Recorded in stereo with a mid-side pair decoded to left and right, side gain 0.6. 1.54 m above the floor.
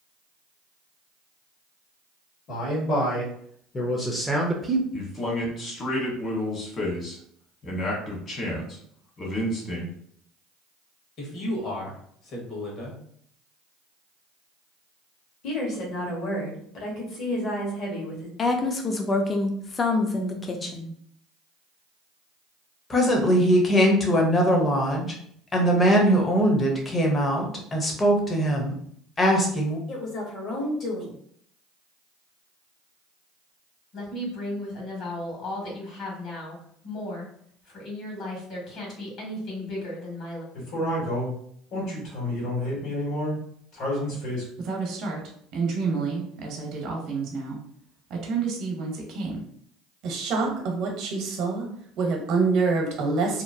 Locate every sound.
2.5 s a man speaking: 55° left, 1.4 m; by 4.8 s 35° right, 0.6 m
4.9 s a man speaking: 40° left, 1.3 m
11.2 s a man speaking: 50° left, 1.2 m
15.4 s a woman speaking: 60° left, 1.4 m
18.4 s a woman speaking: 30° left, 0.6 m
22.9 s a woman speaking: 25° left, 0.8 m
29.9 s a woman speaking: 55° left, 1.3 m
33.9 s a woman speaking: 55° left, 1.8 m
40.5 s a man speaking: 60° left, 1.6 m
44.6 s a woman speaking: 65° right, 1.0 m
50.0 s a woman speaking: 60° right, 0.9 m